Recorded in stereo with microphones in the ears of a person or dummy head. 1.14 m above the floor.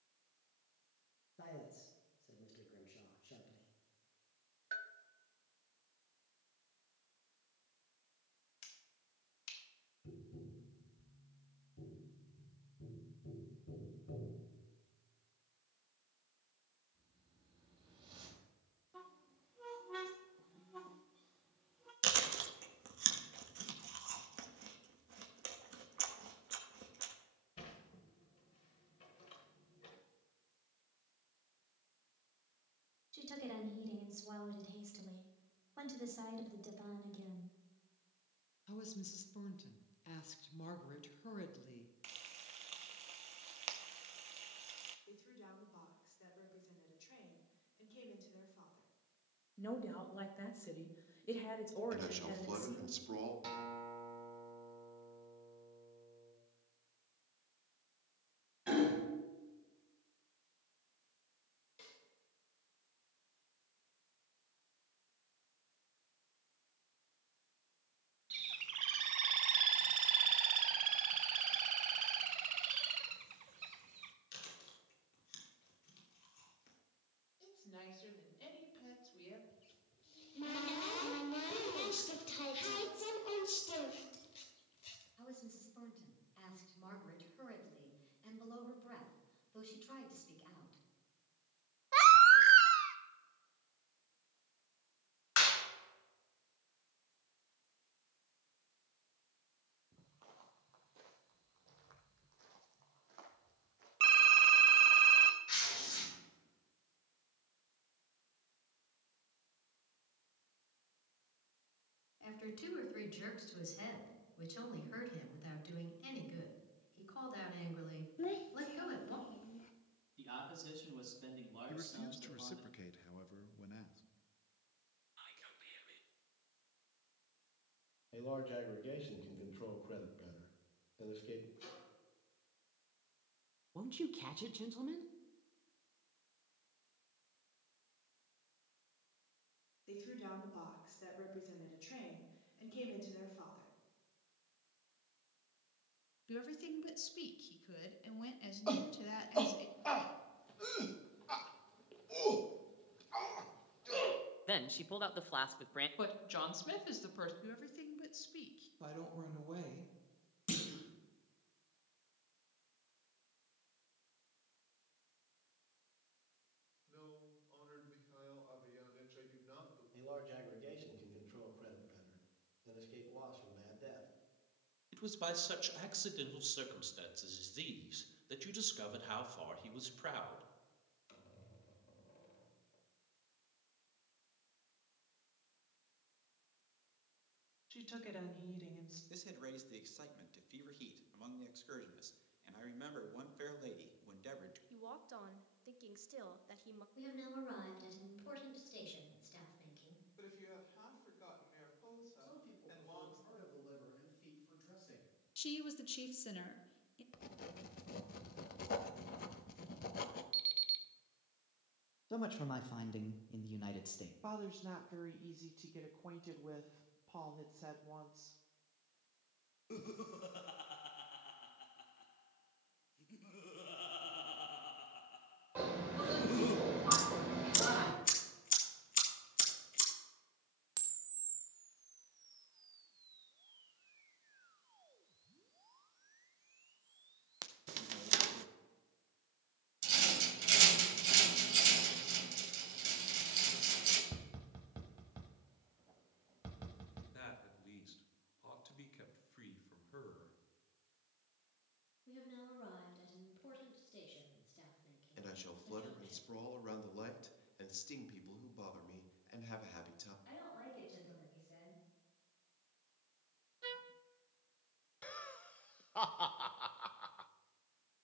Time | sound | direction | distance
1.4 | a man speaking | 55° left (ahead or behind) | 1.4 m
4.7 | a bell | 40° right (ahead or behind) | 1.0 m
8.6 | a finger snap | 75° left (ahead or behind) | 1.6 m
10.0 | tapping | 70° left (ahead or behind) | 2 m
16.9 | a whoosh | 30° right (ahead or behind) | 4 m
18.9 | a squeak | 5° right (ahead or behind) | 0.6 m
22.0 | chewing | 65° right (ahead or behind) | 1.4 m
27.6 | a sliding door | 30° left (ahead or behind) | 1.3 m
33.1 | a woman speaking | 15° right (ahead or behind) | 3 m
38.7 | a woman speaking | 45° left (ahead or behind) | 0.9 m
42.0 | frying | 30° right (ahead or behind) | 0.7 m
45.1 | a woman speaking | 65° left (ahead or behind) | 3.5 m
49.6 | a woman speaking | 15° left (ahead or behind) | 1.8 m
51.9 | a man speaking | 65° right (ahead or behind) | 1.8 m
53.4 | a guitar | 30° right (ahead or behind) | 2.5 m
58.7 | hammering | 5° right (ahead or behind) | 4.5 m
61.8 | a snare drum | 35° left (ahead or behind) | 5 m
68.3 | a bird | 35° right (ahead or behind) | 0.7 m
74.3 | chewing | 55° left (ahead or behind) | 2.5 m
77.4 | a woman speaking | 30° left (ahead or behind) | 4.5 m
79.5 | a cupboard door | 35° left (ahead or behind) | 1.7 m
85.2 | a woman speaking | 5° left (ahead or behind) | 5 m
91.9 | a baby crying | 65° right (ahead or behind) | 0.9 m
95.4 | a clap | 80° left | 2.5 m
99.9 | footsteps | 35° right (ahead or behind) | 1.7 m
104.0 | typing on a keyboard | 30° right (ahead or behind) | 0.8 m
105.5 | tearing paper | 30° left (ahead or behind) | 5 m
112.2 | a woman speaking | 85° left | 3 m
118.2 | a child speaking | 40° left (ahead or behind) | 0.7 m
120.2 | a man speaking | 65° right (ahead or behind) | 5 m
121.7 | a man speaking | 60° left (ahead or behind) | 0.7 m
125.2 | whispering | 45° right (ahead or behind) | 0.9 m
128.1 | a man speaking | 35° left (ahead or behind) | 1.8 m
131.6 | a microwave | 40° left (ahead or behind) | 5 m
133.8 | a woman speaking | 5° right (ahead or behind) | 0.6 m
139.9 | a woman speaking | 75° left (ahead or behind) | 2.5 m
146.3 | a woman speaking | 80° left | 0.9 m
148.7 | a shout | 10° left (ahead or behind) | 1.5 m
154.5 | a man speaking | 10° left (ahead or behind) | 0.5 m
156.0 | a woman speaking | 75° left (ahead or behind) | 1.0 m
157.4 | a woman speaking | 65° left (ahead or behind) | 0.8 m
158.8 | a woman speaking | 30° right (ahead or behind) | 1.2 m
160.5 | a clunk | 45° left (ahead or behind) | 1.3 m
166.9 | a man speaking | 15° right (ahead or behind) | 4 m
169.9 | a man speaking | 65° right (ahead or behind) | 3.5 m
174.9 | a man speaking | 40° right (ahead or behind) | 1.5 m
181.1 | a squeak | 50° left (ahead or behind) | 1.7 m
187.7 | a woman speaking | 10° left (ahead or behind) | 2.5 m
189.1 | a man speaking | 65° right (ahead or behind) | 1.3 m
194.7 | a woman speaking | 65° right (ahead or behind) | 0.9 m
196.9 | a woman speaking | 55° left (ahead or behind) | 4.5 m
200.2 | a woman speaking | 20° left (ahead or behind) | 3.5 m
202.2 | a man speaking | 50° left (ahead or behind) | 5.5 m
205.4 | a woman speaking | 35° left (ahead or behind) | 0.8 m
207.1 | writing | 50° left (ahead or behind) | 0.7 m
210.3 | an alarm clock | 65° right (ahead or behind) | 0.9 m
212.1 | a man speaking | 25° left (ahead or behind) | 0.7 m
214.2 | a woman speaking | 15° right (ahead or behind) | 0.7 m
219.7 | laughter | 50° left (ahead or behind) | 1.0 m
225.6 | a bird | 10° right (ahead or behind) | 3 m
226.9 | ticking | 45° left (ahead or behind) | 1.2 m
230.8 | a camera shutter | 20° right (ahead or behind) | 0.6 m
237.7 | a crack | 40° right (ahead or behind) | 0.8 m
239.8 | a rattle | 70° right (ahead or behind) | 2 m
244.1 | tapping | 15° right (ahead or behind) | 1.0 m
247.1 | a man speaking | 60° left (ahead or behind) | 1.5 m
252.1 | a woman speaking | 40° left (ahead or behind) | 1.8 m
255.2 | a man speaking | 65° left (ahead or behind) | 1.3 m
260.2 | a woman speaking | 60° left (ahead or behind) | 5 m
263.6 | a trumpet | 25° right (ahead or behind) | 0.5 m
265.0 | laughter | 10° left (ahead or behind) | 0.5 m